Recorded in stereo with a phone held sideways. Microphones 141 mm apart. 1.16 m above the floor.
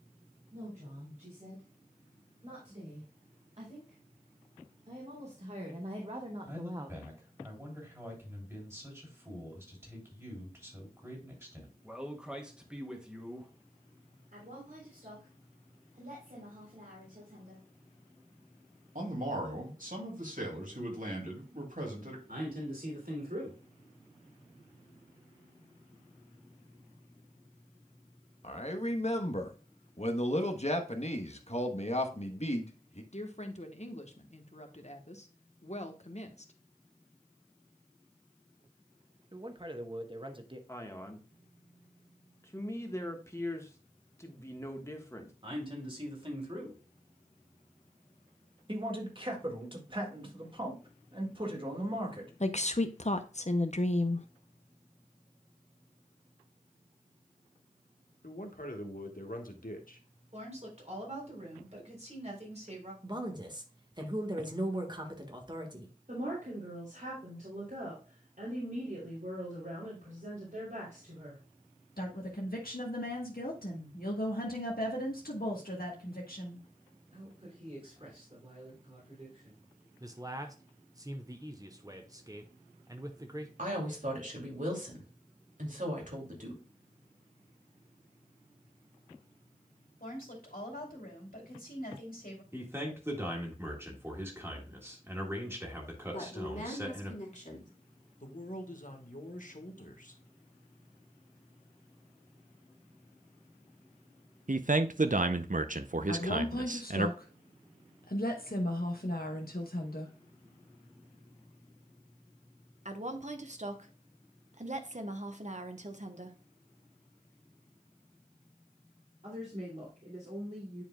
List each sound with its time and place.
0.5 s a woman speaking: 55° right (ahead or behind), 4.5 m; by 7.1 s 15° right (ahead or behind), 0.5 m
6.4 s a man speaking: 20° right (ahead or behind), 3 m
11.8 s a man speaking: 5° right (ahead or behind), 1.5 m
14.3 s a woman speaking: 70° right (ahead or behind), 3.5 m
18.9 s a man speaking: 65° right (ahead or behind), 2 m
22.3 s a man speaking: 70° right (ahead or behind), 2.5 m
28.4 s a man speaking: 45° left (ahead or behind), 1.0 m
33.1 s a woman speaking: 50° left (ahead or behind), 1.0 m
39.3 s a man speaking: 35° right (ahead or behind), 1.0 m
40.7 s a man speaking: 20° left (ahead or behind), 1.3 m
45.4 s a man speaking: 35° right (ahead or behind), 2.5 m
48.7 s a man speaking: 35° right (ahead or behind), 1.7 m
52.4 s a woman speaking: 50° left (ahead or behind), 0.5 m
58.2 s a man speaking: 70° left (ahead or behind), 1.2 m
60.3 s a woman speaking: 50° right (ahead or behind), 3.5 m
63.0 s a woman speaking: 30° right (ahead or behind), 1.4 m
66.1 s a woman speaking: 70° right (ahead or behind), 3 m
72.0 s a woman speaking: 80° left, 1.5 m
77.1 s a man speaking: 40° right (ahead or behind), 4 m
80.0 s a man speaking: 25° right (ahead or behind), 0.8 m
83.6 s a woman speaking: 60° right (ahead or behind), 2.5 m
90.0 s a woman speaking: 75° left (ahead or behind), 3 m
92.5 s a man speaking: 15° right (ahead or behind), 1.6 m
96.1 s a woman speaking: 55° left (ahead or behind), 2 m
98.2 s a man speaking: 60° left (ahead or behind), 1.2 m
104.5 s a man speaking: 60° right (ahead or behind), 0.5 m
106.1 s a woman speaking: 85° left, 0.8 m
112.8 s a woman speaking: 55° right (ahead or behind), 0.8 m
119.2 s a woman speaking: 50° right (ahead or behind), 2.5 m